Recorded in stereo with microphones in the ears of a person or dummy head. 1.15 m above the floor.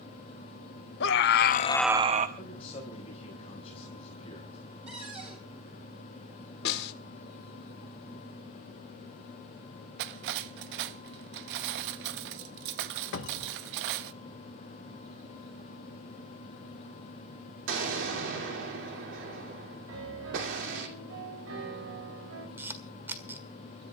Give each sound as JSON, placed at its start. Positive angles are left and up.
{"t": 1.0, "sound": "a scream", "side_deg": 55, "distance_m": 1.2}
{"t": 2.4, "sound": "a man speaking", "side_deg": 35, "distance_m": 5.0}
{"t": 4.9, "sound": "a cupboard door", "side_deg": -35, "distance_m": 8.5}
{"t": 6.7, "sound": "a snare drum", "side_deg": 55, "distance_m": 1.5}
{"t": 10.0, "sound": "cutlery clinking", "side_deg": -60, "distance_m": 0.8}
{"t": 13.1, "sound": "a cupboard door", "side_deg": 65, "distance_m": 1.1}
{"t": 17.7, "sound": "an explosion", "side_deg": -65, "distance_m": 2.5}
{"t": 19.9, "sound": "a piano", "side_deg": -80, "distance_m": 7.0}
{"t": 22.6, "sound": "a camera shutter", "side_deg": -15, "distance_m": 1.5}